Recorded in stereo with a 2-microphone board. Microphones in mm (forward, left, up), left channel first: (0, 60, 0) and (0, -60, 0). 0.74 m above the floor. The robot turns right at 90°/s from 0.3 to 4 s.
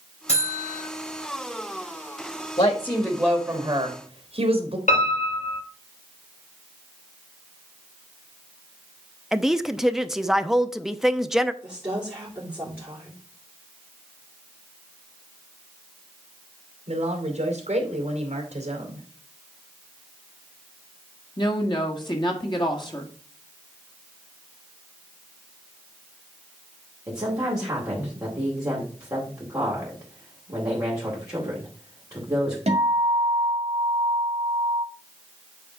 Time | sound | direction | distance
0.3 | a buzzer | 120° left | 4.5 m
2.6 | a woman speaking | 135° left | 1.5 m
4.9 | a piano | 85° left | 5 m
9.3 | a woman speaking | 5° right (ahead or behind) | 0.6 m
11.6 | a woman speaking | 25° right (ahead or behind) | 3 m
16.9 | a man speaking | 65° right (ahead or behind) | 2.5 m
21.4 | a woman speaking | 40° left (ahead or behind) | 1.3 m
27.1 | a woman speaking | 25° right (ahead or behind) | 3 m
32.7 | a guitar | 60° right (ahead or behind) | 2 m